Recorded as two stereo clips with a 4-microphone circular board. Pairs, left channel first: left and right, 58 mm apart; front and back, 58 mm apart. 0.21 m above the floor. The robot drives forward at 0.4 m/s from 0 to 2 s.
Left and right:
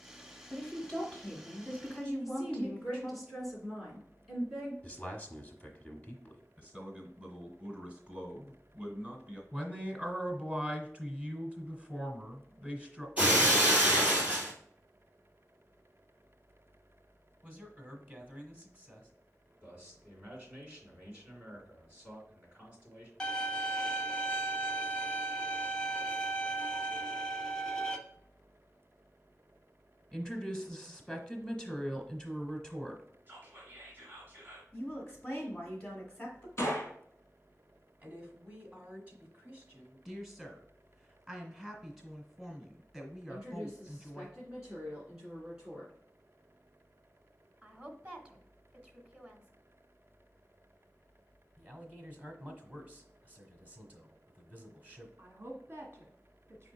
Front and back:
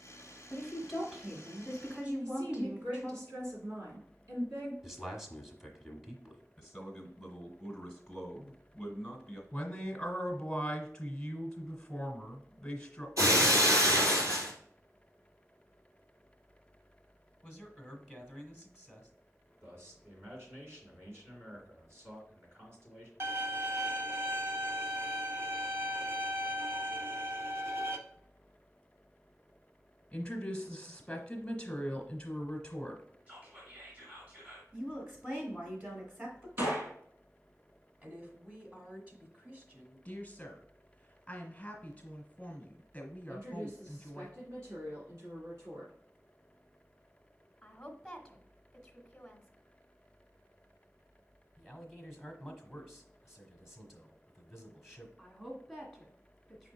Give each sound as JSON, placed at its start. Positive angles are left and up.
{"t": 0.5, "sound": "a woman speaking", "azimuth_deg": 80, "distance_m": 1.6}
{"t": 2.2, "sound": "a woman speaking", "azimuth_deg": 180, "distance_m": 2.5}
{"t": 4.8, "sound": "a man speaking", "azimuth_deg": 100, "distance_m": 1.0}
{"t": 6.6, "sound": "a man speaking", "azimuth_deg": -90, "distance_m": 1.6}
{"t": 9.5, "sound": "a man speaking", "azimuth_deg": -60, "distance_m": 1.2}
{"t": 13.2, "sound": "breaking glass", "azimuth_deg": -155, "distance_m": 1.9}
{"t": 17.4, "sound": "a man speaking", "azimuth_deg": -120, "distance_m": 1.4}
{"t": 19.6, "sound": "a man speaking", "azimuth_deg": -155, "distance_m": 2.5}
{"t": 23.2, "sound": "a violin", "azimuth_deg": 165, "distance_m": 0.7}
{"t": 30.1, "sound": "a woman speaking", "azimuth_deg": 35, "distance_m": 1.0}
{"t": 33.3, "sound": "whispering", "azimuth_deg": -125, "distance_m": 1.7}
{"t": 34.7, "sound": "a woman speaking", "azimuth_deg": 145, "distance_m": 1.4}
{"t": 36.6, "sound": "a gunshot", "azimuth_deg": 135, "distance_m": 2.0}
{"t": 38.0, "sound": "a woman speaking", "azimuth_deg": -135, "distance_m": 1.6}
{"t": 40.0, "sound": "a woman speaking", "azimuth_deg": -20, "distance_m": 1.3}
{"t": 43.3, "sound": "a woman speaking", "azimuth_deg": -160, "distance_m": 2.0}
{"t": 47.6, "sound": "a woman speaking", "azimuth_deg": -70, "distance_m": 1.1}
{"t": 51.6, "sound": "a man speaking", "azimuth_deg": -100, "distance_m": 1.3}
{"t": 55.2, "sound": "a woman speaking", "azimuth_deg": -110, "distance_m": 1.4}